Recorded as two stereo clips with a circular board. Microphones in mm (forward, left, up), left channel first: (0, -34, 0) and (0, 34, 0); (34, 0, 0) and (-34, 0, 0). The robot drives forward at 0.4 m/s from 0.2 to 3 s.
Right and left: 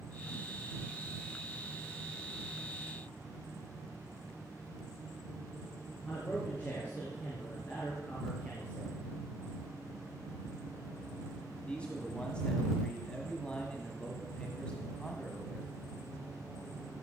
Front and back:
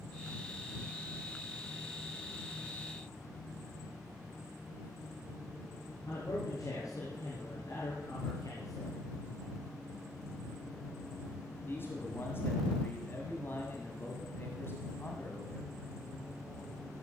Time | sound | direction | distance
6.0 | a man speaking | 25° right | 4.5 m
11.7 | a man speaking | 25° right | 1.8 m